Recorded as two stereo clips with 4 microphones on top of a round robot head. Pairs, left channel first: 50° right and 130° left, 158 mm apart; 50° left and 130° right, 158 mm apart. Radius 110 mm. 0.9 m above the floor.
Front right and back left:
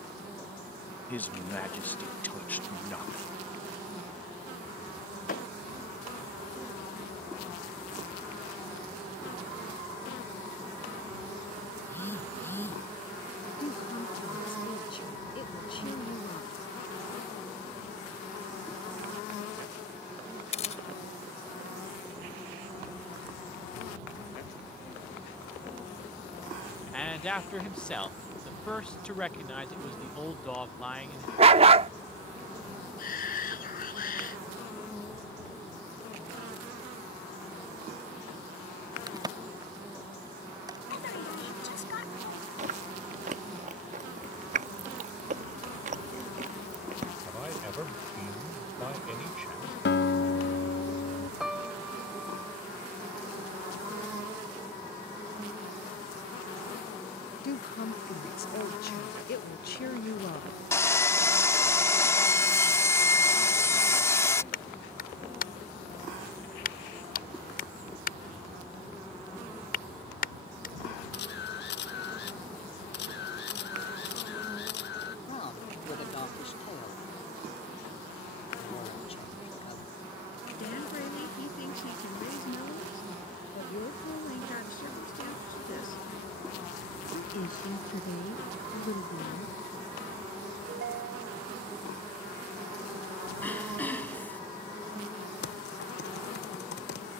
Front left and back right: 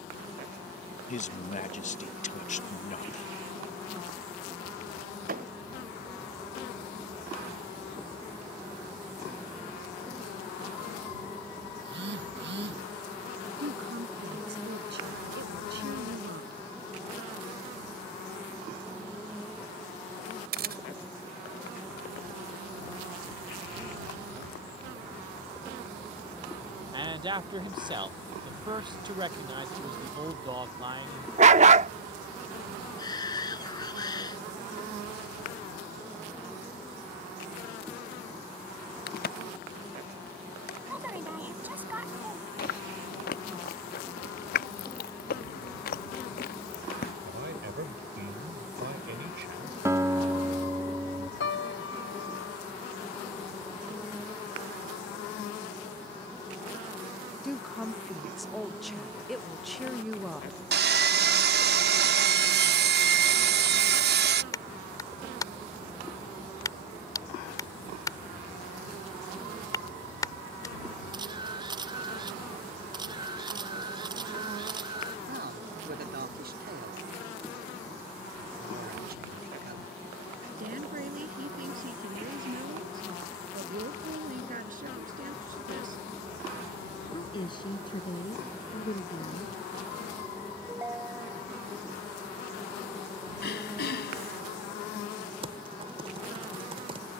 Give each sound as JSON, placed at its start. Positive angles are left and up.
{"t": 1.1, "sound": "a man speaking", "azimuth_deg": 25}
{"t": 5.3, "sound": "a thud", "azimuth_deg": -90}
{"t": 11.8, "sound": "a phone buzzing", "azimuth_deg": -130}
{"t": 13.6, "sound": "a woman speaking", "azimuth_deg": -110}
{"t": 20.5, "sound": "a camera shutter", "azimuth_deg": -100}
{"t": 26.9, "sound": "a man speaking", "azimuth_deg": -130}
{"t": 31.4, "sound": "a dog barking", "azimuth_deg": -175}
{"t": 33.0, "sound": "a shout", "azimuth_deg": -15}
{"t": 39.1, "sound": "a crack", "azimuth_deg": 65}
{"t": 40.9, "sound": "a woman speaking", "azimuth_deg": -50}
{"t": 42.6, "sound": "chewing", "azimuth_deg": 85}
{"t": 47.2, "sound": "a man speaking", "azimuth_deg": -145}
{"t": 49.9, "sound": "a guitar", "azimuth_deg": -55}
{"t": 51.4, "sound": "a piano", "azimuth_deg": 40}
{"t": 57.4, "sound": "a woman speaking", "azimuth_deg": -40}
{"t": 60.7, "sound": "sawing", "azimuth_deg": -125}
{"t": 64.5, "sound": "a clap", "azimuth_deg": -20}
{"t": 71.1, "sound": "a camera shutter", "azimuth_deg": -65}
{"t": 75.3, "sound": "a man speaking", "azimuth_deg": -105}
{"t": 80.6, "sound": "a woman speaking", "azimuth_deg": -90}
{"t": 87.1, "sound": "a woman speaking", "azimuth_deg": -10}
{"t": 90.7, "sound": "a ringtone", "azimuth_deg": 155}
{"t": 93.4, "sound": "throat clearing", "azimuth_deg": 30}
{"t": 95.4, "sound": "typing on a keyboard", "azimuth_deg": -70}